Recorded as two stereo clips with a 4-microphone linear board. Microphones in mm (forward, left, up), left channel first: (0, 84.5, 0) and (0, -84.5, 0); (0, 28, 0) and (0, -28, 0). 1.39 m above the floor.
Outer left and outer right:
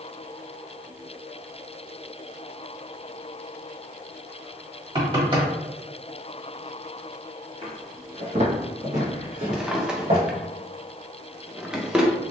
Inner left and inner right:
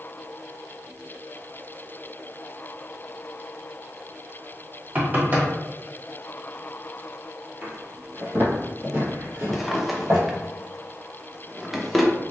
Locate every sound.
5.0 s knocking: 30° right (ahead or behind), 1.2 m
7.6 s footsteps: 35° right (ahead or behind), 1.8 m; by 10.3 s 50° right (ahead or behind), 2.5 m
9.5 s a drawer: 5° right (ahead or behind), 0.5 m